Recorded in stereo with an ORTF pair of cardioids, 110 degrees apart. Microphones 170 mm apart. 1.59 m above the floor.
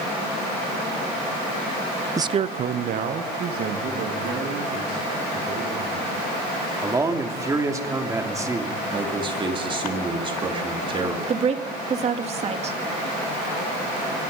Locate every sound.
2.2 s a man speaking: 15° right, 0.6 m; by 6.3 s 70° right, 6.5 m
6.8 s a man speaking: 20° right, 3 m
8.9 s a man speaking: 30° right, 3.5 m
11.3 s a woman speaking: 40° right, 2.5 m